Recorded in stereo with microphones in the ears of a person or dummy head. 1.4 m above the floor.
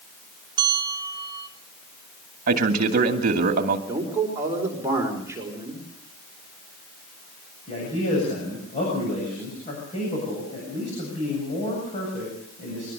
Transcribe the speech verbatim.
I turned hither and thither among... Don't go out of the barn, children. The ideas, then, of relations are capable at least of being more perfect in this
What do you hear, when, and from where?
0.6 s a bell: 20° right (ahead or behind), 2.5 m
2.5 s a man speaking: 40° right (ahead or behind), 2 m
3.9 s a man speaking: 10° right (ahead or behind), 5 m
7.7 s a man speaking: 45° left (ahead or behind), 7.5 m